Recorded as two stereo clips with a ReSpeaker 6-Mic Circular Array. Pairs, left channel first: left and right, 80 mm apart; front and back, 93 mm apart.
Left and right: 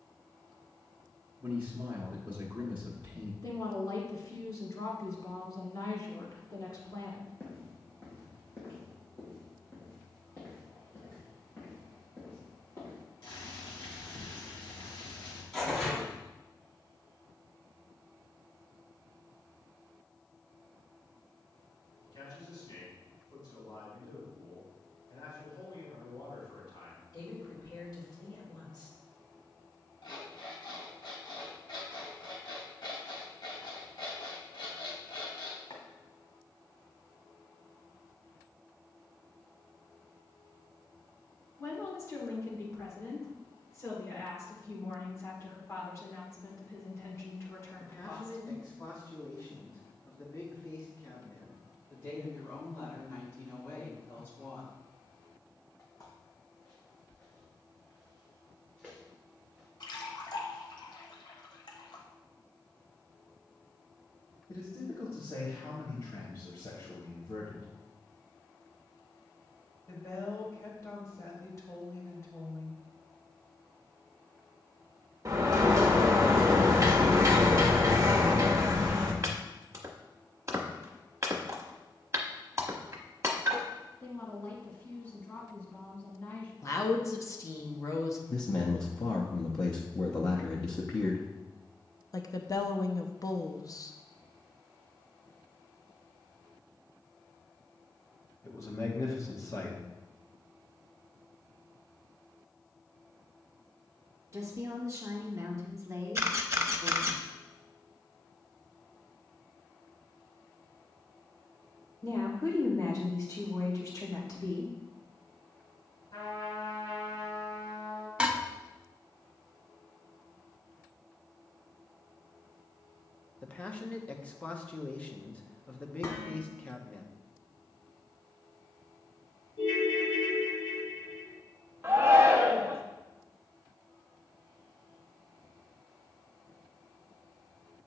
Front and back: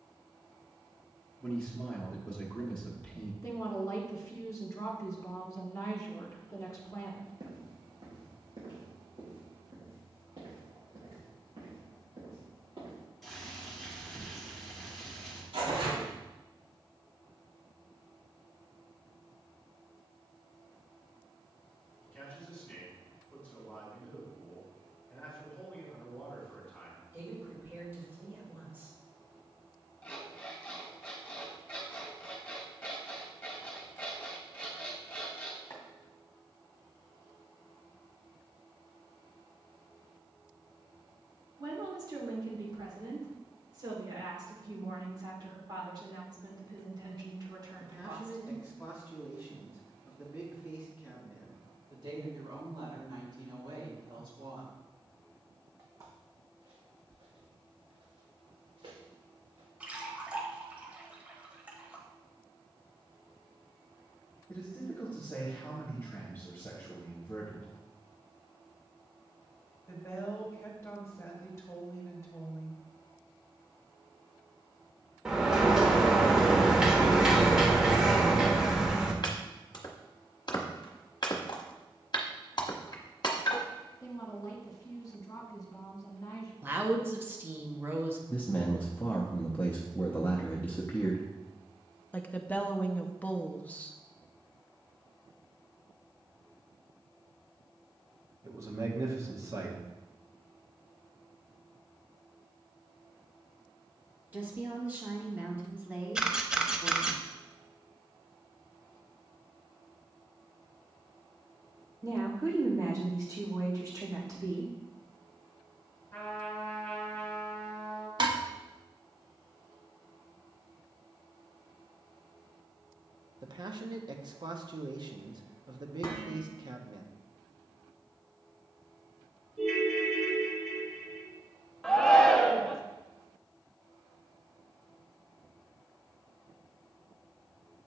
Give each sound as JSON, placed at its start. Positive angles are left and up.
{"t": 1.4, "sound": "a man speaking", "azimuth_deg": -60, "distance_m": 1.1}
{"t": 3.4, "sound": "a woman speaking", "azimuth_deg": 55, "distance_m": 1.7}
{"t": 7.4, "sound": "footsteps", "azimuth_deg": 150, "distance_m": 2.0}
{"t": 13.2, "sound": "boiling", "azimuth_deg": 85, "distance_m": 1.9}
{"t": 15.5, "sound": "tearing paper", "azimuth_deg": 170, "distance_m": 1.8}
{"t": 22.0, "sound": "a man speaking", "azimuth_deg": 70, "distance_m": 3.0}
{"t": 27.1, "sound": "a woman speaking", "azimuth_deg": 115, "distance_m": 3.0}
{"t": 30.0, "sound": "an alarm clock", "azimuth_deg": 70, "distance_m": 2.0}
{"t": 35.7, "sound": "chopping", "azimuth_deg": 60, "distance_m": 1.8}
{"t": 41.6, "sound": "a woman speaking", "azimuth_deg": 140, "distance_m": 2.0}
{"t": 47.8, "sound": "a man speaking", "azimuth_deg": 120, "distance_m": 3.0}
{"t": 51.9, "sound": "a woman speaking", "azimuth_deg": 150, "distance_m": 3.0}
{"t": 55.8, "sound": "footsteps", "azimuth_deg": 125, "distance_m": 1.9}
{"t": 59.8, "sound": "a splash", "azimuth_deg": 105, "distance_m": 1.0}
{"t": 64.5, "sound": "a man speaking", "azimuth_deg": 60, "distance_m": 1.9}
{"t": 69.9, "sound": "a woman speaking", "azimuth_deg": 50, "distance_m": 1.4}
{"t": 75.2, "sound": "a sliding door", "azimuth_deg": -100, "distance_m": 1.0}
{"t": 79.2, "sound": "chopping", "azimuth_deg": -40, "distance_m": 0.9}
{"t": 84.0, "sound": "a woman speaking", "azimuth_deg": 35, "distance_m": 1.4}
{"t": 86.6, "sound": "a woman speaking", "azimuth_deg": 120, "distance_m": 0.8}
{"t": 88.3, "sound": "a man speaking", "azimuth_deg": 65, "distance_m": 0.7}
{"t": 92.1, "sound": "a woman speaking", "azimuth_deg": 65, "distance_m": 0.6}
{"t": 98.4, "sound": "a man speaking", "azimuth_deg": 130, "distance_m": 1.1}
{"t": 104.3, "sound": "a woman speaking", "azimuth_deg": -120, "distance_m": 1.3}
{"t": 106.2, "sound": "a camera shutter", "azimuth_deg": -105, "distance_m": 0.6}
{"t": 112.0, "sound": "a woman speaking", "azimuth_deg": 130, "distance_m": 2.0}
{"t": 116.1, "sound": "a trumpet", "azimuth_deg": 70, "distance_m": 3.0}
{"t": 118.2, "sound": "dishes clattering", "azimuth_deg": -165, "distance_m": 0.6}
{"t": 123.4, "sound": "a man speaking", "azimuth_deg": 155, "distance_m": 0.7}
{"t": 126.0, "sound": "dishes clattering", "azimuth_deg": 40, "distance_m": 1.3}
{"t": 129.6, "sound": "a ringtone", "azimuth_deg": 90, "distance_m": 1.4}
{"t": 131.8, "sound": "a shout", "azimuth_deg": -80, "distance_m": 0.7}